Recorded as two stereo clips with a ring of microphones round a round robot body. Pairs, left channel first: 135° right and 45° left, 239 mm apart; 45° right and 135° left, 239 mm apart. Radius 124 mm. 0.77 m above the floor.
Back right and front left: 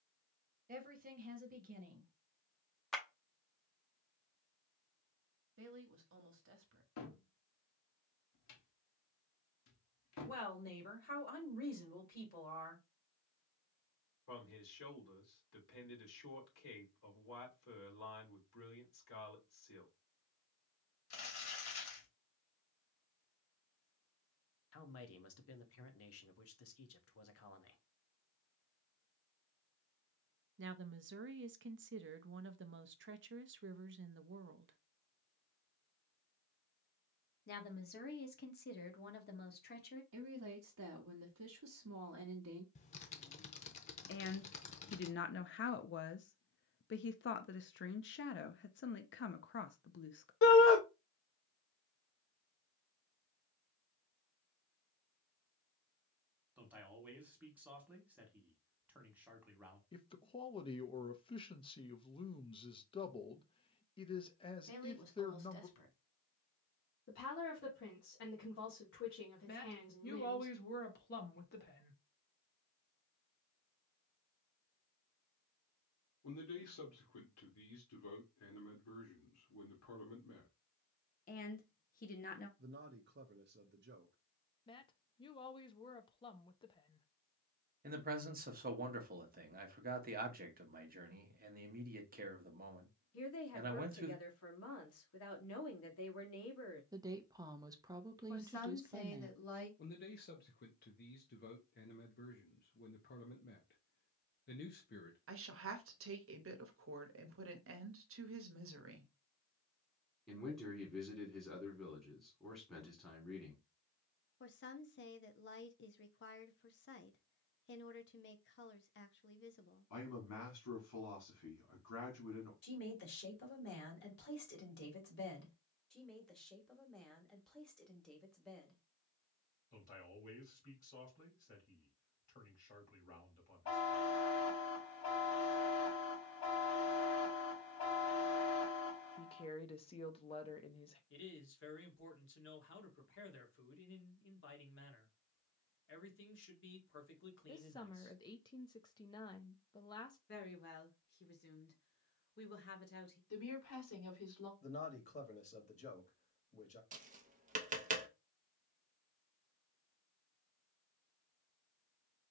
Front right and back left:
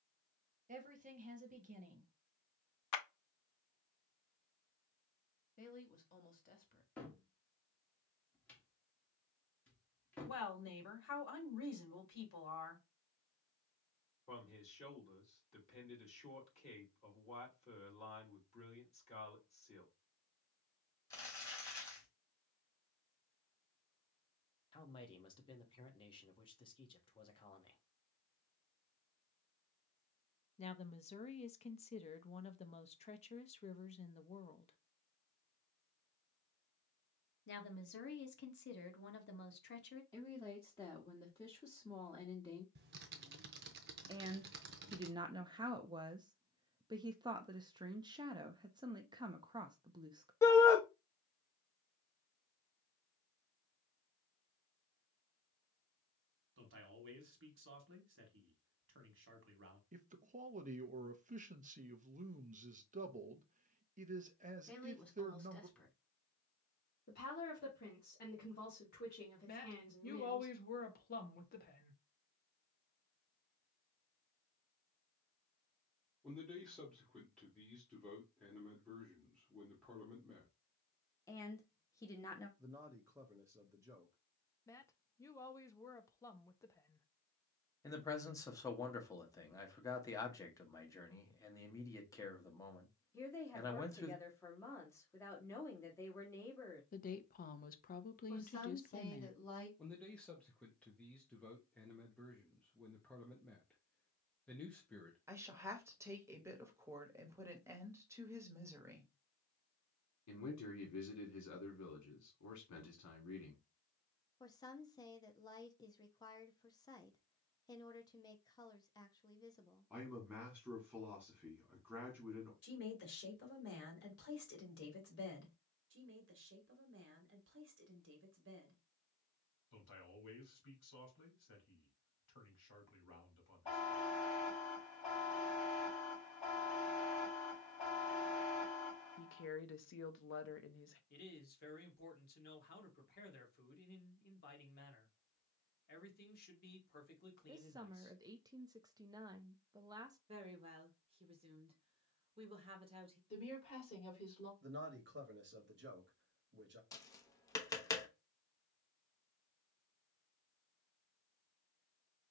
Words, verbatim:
Everything has a beginning. Bailey was almost desperate. Well, neighbor, how unreasonable people are. From his shoulders depended a short cape of white fur lined with brilliant scarlet silk. How mighty must have been the parent nation of which this Egypt was a colony. Now the Missouri is considered one of the most treacherous rivers in the world. Now the Missouri is considered one of the most treacherous. It relates that when the fish was small and in danger, and he did not know how it was, but he thought that a strange shadow had suddenly come across the blue sky. "Don't I always speak softly?" said he, turning sharply round. "If the quality or efficiency of looms is doubled, it is as Bailey if their number..." Desperate. The pallor of the prince and the convulsive twitching of his Matt, hands and you limbs. Always were a plum with the pen. On the day subsequent to these devout animadversions, when the Parliament met, and he did not know the naughty cleverness of the joke. Matt, you always were a plum with the pen. In the presence of so wonderful a thing, I forgot the object of my journey and the immediate care of the moment. Here they had worked together for months without knowing that they were neighbors. The date palm was probably introduced by man. That light... On the day subsequent to these devout animadversions, when the Parliament met, the new spirit... I shall have to take a bit of cord and put an end to his misery. In winter he visited his other villages, or spent his time reading. For some say that light is required for sight, in order to make colors actually visible. I am a master of philosophy, a graduate in... She made the shape of a man and placed it in David's bed. She made the shape of a man and placed it in David's bed. "Don't I always speak softly?" said he, turning sharply round upon his... He carried a sealed letter in his... It is very important to know how to prepare their food in an inviting manner. Everything should be perfectly clean and nice. This summer of eighteen sixty-nine, the last... Very well, he resumed. We will have it out. The mere passing of his law... The naughty cleverness of the joke, which I...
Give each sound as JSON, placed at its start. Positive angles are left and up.
{"t": 0.7, "sound": "a woman speaking", "azimuth_deg": 90, "distance_m": 1.2}
{"t": 2.9, "sound": "a clap", "azimuth_deg": -45, "distance_m": 0.8}
{"t": 5.6, "sound": "a woman speaking", "azimuth_deg": 10, "distance_m": 1.2}
{"t": 7.0, "sound": "a cupboard door", "azimuth_deg": -130, "distance_m": 1.3}
{"t": 10.2, "sound": "a woman speaking", "azimuth_deg": -80, "distance_m": 2.5}
{"t": 14.3, "sound": "a man speaking", "azimuth_deg": -105, "distance_m": 3.0}
{"t": 21.1, "sound": "crumpling", "azimuth_deg": -125, "distance_m": 2.5}
{"t": 24.7, "sound": "a man speaking", "azimuth_deg": -115, "distance_m": 1.0}
{"t": 30.6, "sound": "a woman speaking", "azimuth_deg": 15, "distance_m": 0.6}
{"t": 37.5, "sound": "a woman speaking", "azimuth_deg": -85, "distance_m": 1.3}
{"t": 40.1, "sound": "a woman speaking", "azimuth_deg": 30, "distance_m": 1.0}
{"t": 42.8, "sound": "typing on a keyboard", "azimuth_deg": 170, "distance_m": 0.5}
{"t": 44.1, "sound": "a woman speaking", "azimuth_deg": -155, "distance_m": 0.6}
{"t": 50.4, "sound": "a shout", "azimuth_deg": -120, "distance_m": 0.7}
{"t": 56.6, "sound": "a man speaking", "azimuth_deg": 125, "distance_m": 1.5}
{"t": 59.9, "sound": "a man speaking", "azimuth_deg": 170, "distance_m": 0.7}
{"t": 64.7, "sound": "a woman speaking", "azimuth_deg": -130, "distance_m": 2.5}
{"t": 67.1, "sound": "a woman speaking", "azimuth_deg": -95, "distance_m": 2.0}
{"t": 69.5, "sound": "a woman speaking", "azimuth_deg": -90, "distance_m": 1.5}
{"t": 76.2, "sound": "a man speaking", "azimuth_deg": -130, "distance_m": 1.6}
{"t": 81.3, "sound": "a woman speaking", "azimuth_deg": -115, "distance_m": 1.0}
{"t": 82.6, "sound": "a man speaking", "azimuth_deg": 60, "distance_m": 0.8}
{"t": 84.7, "sound": "a woman speaking", "azimuth_deg": -105, "distance_m": 0.6}
{"t": 87.8, "sound": "a man speaking", "azimuth_deg": 25, "distance_m": 1.1}
{"t": 93.1, "sound": "a woman speaking", "azimuth_deg": -125, "distance_m": 1.6}
{"t": 96.9, "sound": "a woman speaking", "azimuth_deg": -20, "distance_m": 0.6}
{"t": 98.3, "sound": "a woman speaking", "azimuth_deg": -115, "distance_m": 3.0}
{"t": 99.8, "sound": "a man speaking", "azimuth_deg": -130, "distance_m": 1.0}
{"t": 105.3, "sound": "a woman speaking", "azimuth_deg": 60, "distance_m": 1.0}
{"t": 110.3, "sound": "a man speaking", "azimuth_deg": -55, "distance_m": 1.8}
{"t": 114.4, "sound": "a woman speaking", "azimuth_deg": -115, "distance_m": 0.8}
{"t": 119.9, "sound": "a man speaking", "azimuth_deg": -135, "distance_m": 2.0}
{"t": 122.6, "sound": "a woman speaking", "azimuth_deg": -90, "distance_m": 3.0}
{"t": 125.9, "sound": "a woman speaking", "azimuth_deg": 140, "distance_m": 1.5}
{"t": 129.7, "sound": "a man speaking", "azimuth_deg": -80, "distance_m": 3.0}
{"t": 133.7, "sound": "a buzzer", "azimuth_deg": -105, "distance_m": 3.5}
{"t": 139.2, "sound": "a woman speaking", "azimuth_deg": -70, "distance_m": 0.8}
{"t": 141.1, "sound": "a man speaking", "azimuth_deg": -95, "distance_m": 1.5}
{"t": 147.5, "sound": "a woman speaking", "azimuth_deg": -175, "distance_m": 0.6}
{"t": 150.3, "sound": "a woman speaking", "azimuth_deg": -165, "distance_m": 1.4}
{"t": 153.3, "sound": "a woman speaking", "azimuth_deg": -110, "distance_m": 2.5}
{"t": 154.6, "sound": "a man speaking", "azimuth_deg": 170, "distance_m": 1.4}
{"t": 156.9, "sound": "tapping", "azimuth_deg": 20, "distance_m": 0.8}